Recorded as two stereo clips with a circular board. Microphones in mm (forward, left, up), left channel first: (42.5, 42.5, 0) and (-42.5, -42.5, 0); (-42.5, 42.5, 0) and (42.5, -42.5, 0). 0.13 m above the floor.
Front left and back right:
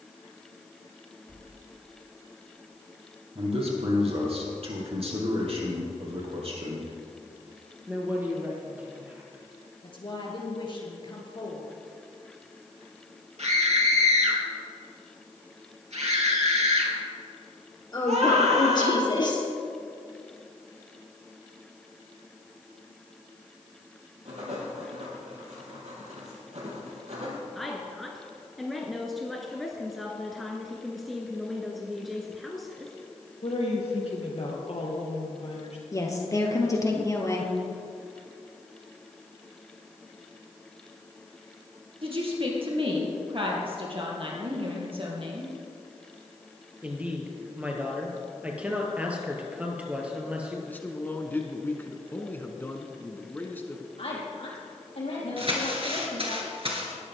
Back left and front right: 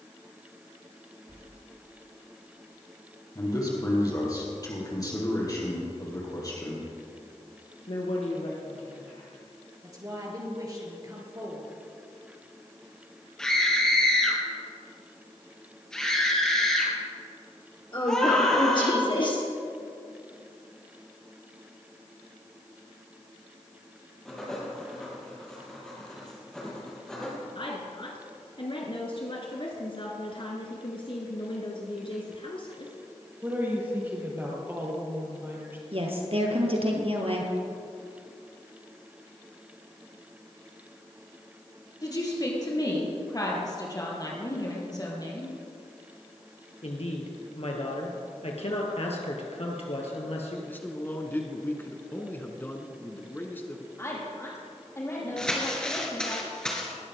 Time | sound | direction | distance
1.3 | a whoosh | 40° right | 4 m
3.4 | a man speaking | 165° right | 3.5 m
7.9 | a woman speaking | 150° left | 4 m
9.8 | a woman speaking | 10° left | 2.5 m
13.4 | a scream | 140° right | 3.5 m
17.9 | a woman speaking | 95° left | 3 m
24.2 | writing | 140° right | 4 m
27.6 | a woman speaking | 135° left | 1.4 m
33.4 | a woman speaking | 25° left | 3.5 m
35.9 | a woman speaking | 15° right | 2.5 m
42.0 | a woman speaking | 170° right | 3.5 m
46.8 | a woman speaking | 150° left | 2.5 m
50.7 | a man speaking | 90° left | 1.3 m
54.0 | a woman speaking | 70° left | 4.5 m
55.4 | crumpling | 145° right | 2.5 m